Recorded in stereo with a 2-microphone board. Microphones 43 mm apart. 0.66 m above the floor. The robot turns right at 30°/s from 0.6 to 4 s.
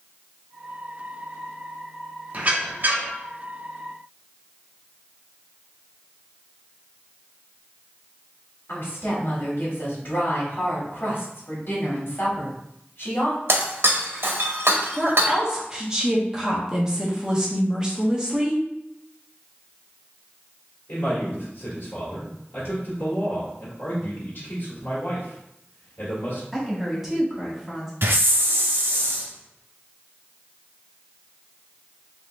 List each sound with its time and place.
2.3 s a squeak: 35° right (ahead or behind), 0.7 m; by 3.1 s 55° right (ahead or behind), 0.7 m
8.7 s a woman speaking: 60° left (ahead or behind), 1.8 m
13.5 s breaking glass: 70° right (ahead or behind), 1.2 m
15.0 s a woman speaking: 15° right (ahead or behind), 1.0 m
20.9 s a man speaking: 55° left (ahead or behind), 2.0 m
26.5 s a woman speaking: 5° right (ahead or behind), 1.5 m
28.0 s a hiss: 65° right (ahead or behind), 0.7 m